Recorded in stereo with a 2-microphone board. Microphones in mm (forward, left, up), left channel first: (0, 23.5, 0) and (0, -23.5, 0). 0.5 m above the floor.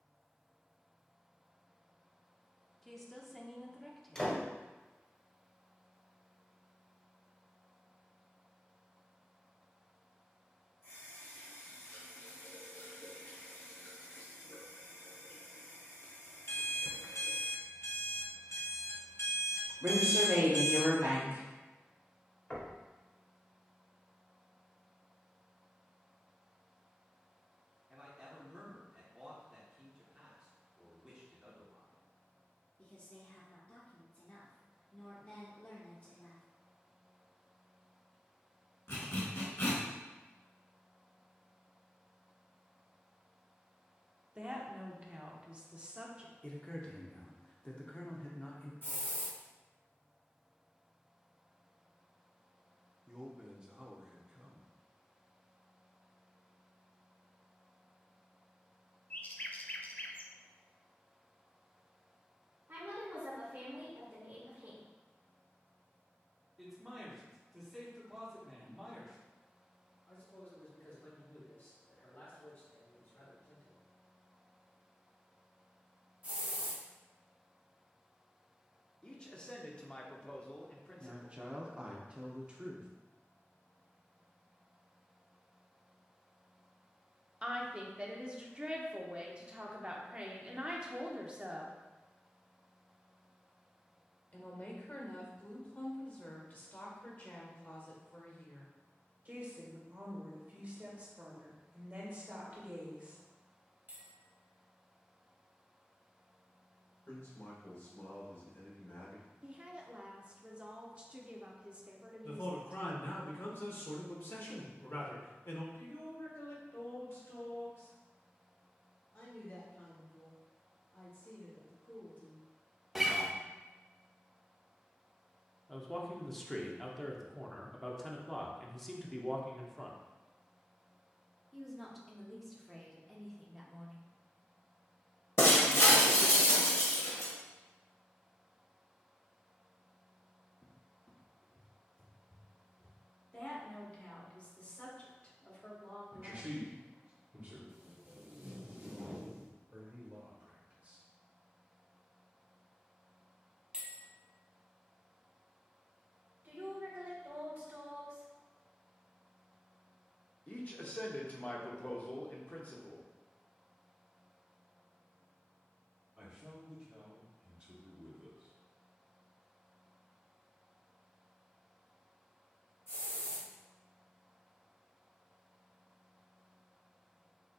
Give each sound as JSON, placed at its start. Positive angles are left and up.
{"t": 2.8, "sound": "a woman speaking", "side_deg": 0, "distance_m": 0.7}
{"t": 4.2, "sound": "a door slam", "side_deg": 15, "distance_m": 1.4}
{"t": 10.8, "sound": "a running tap", "side_deg": 75, "distance_m": 2.0}
{"t": 16.5, "sound": "an alarm clock", "side_deg": 65, "distance_m": 0.7}
{"t": 19.8, "sound": "a woman speaking", "side_deg": -50, "distance_m": 1.5}
{"t": 22.5, "sound": "knocking", "side_deg": 30, "distance_m": 1.3}
{"t": 27.9, "sound": "a man speaking", "side_deg": -20, "distance_m": 1.0}
{"t": 32.8, "sound": "a woman speaking", "side_deg": 35, "distance_m": 0.8}
{"t": 38.9, "sound": "a zipper", "side_deg": 65, "distance_m": 1.5}
{"t": 44.4, "sound": "a woman speaking", "side_deg": -30, "distance_m": 0.8}
{"t": 46.4, "sound": "a man speaking", "side_deg": 20, "distance_m": 0.7}
{"t": 48.8, "sound": "a hiss", "side_deg": 50, "distance_m": 1.0}
{"t": 53.1, "sound": "a man speaking", "side_deg": -20, "distance_m": 0.7}
{"t": 59.1, "sound": "a bird", "side_deg": 40, "distance_m": 0.5}
{"t": 62.7, "sound": "a woman speaking", "side_deg": -45, "distance_m": 1.8}
{"t": 66.6, "sound": "a man speaking", "side_deg": -5, "distance_m": 1.4}
{"t": 70.1, "sound": "a man speaking", "side_deg": 55, "distance_m": 1.6}
{"t": 76.2, "sound": "a hiss", "side_deg": -35, "distance_m": 1.3}
{"t": 79.0, "sound": "a man speaking", "side_deg": 20, "distance_m": 0.7}
{"t": 81.0, "sound": "a woman speaking", "side_deg": -25, "distance_m": 0.7}
{"t": 87.4, "sound": "a woman speaking", "side_deg": -25, "distance_m": 0.7}
{"t": 94.3, "sound": "a woman speaking", "side_deg": 40, "distance_m": 1.2}
{"t": 99.2, "sound": "a woman speaking", "side_deg": -45, "distance_m": 2.0}
{"t": 103.9, "sound": "a bell", "side_deg": -55, "distance_m": 1.4}
{"t": 107.1, "sound": "a man speaking", "side_deg": 55, "distance_m": 1.7}
{"t": 109.4, "sound": "a woman speaking", "side_deg": -25, "distance_m": 0.7}
{"t": 112.2, "sound": "a man speaking", "side_deg": 55, "distance_m": 1.1}
{"t": 115.7, "sound": "a woman speaking", "side_deg": 70, "distance_m": 2.0}
{"t": 119.1, "sound": "a woman speaking", "side_deg": 40, "distance_m": 1.6}
{"t": 123.0, "sound": "a guitar", "side_deg": -5, "distance_m": 0.6}
{"t": 125.7, "sound": "a man speaking", "side_deg": 5, "distance_m": 0.7}
{"t": 131.5, "sound": "a woman speaking", "side_deg": 0, "distance_m": 1.0}
{"t": 135.4, "sound": "breaking glass", "side_deg": 75, "distance_m": 1.0}
{"t": 140.6, "sound": "a cupboard door", "side_deg": 25, "distance_m": 0.7}
{"t": 143.3, "sound": "a woman speaking", "side_deg": 30, "distance_m": 1.4}
{"t": 146.1, "sound": "a man speaking", "side_deg": -40, "distance_m": 1.9}
{"t": 147.7, "sound": "tape being pulled", "side_deg": -50, "distance_m": 1.5}
{"t": 149.7, "sound": "a man speaking", "side_deg": -40, "distance_m": 1.4}
{"t": 153.7, "sound": "a bell", "side_deg": -20, "distance_m": 0.9}
{"t": 156.4, "sound": "a woman speaking", "side_deg": -50, "distance_m": 2.0}
{"t": 160.5, "sound": "a man speaking", "side_deg": 35, "distance_m": 0.9}
{"t": 166.2, "sound": "a man speaking", "side_deg": -25, "distance_m": 1.3}
{"t": 172.9, "sound": "a hiss", "side_deg": 70, "distance_m": 2.0}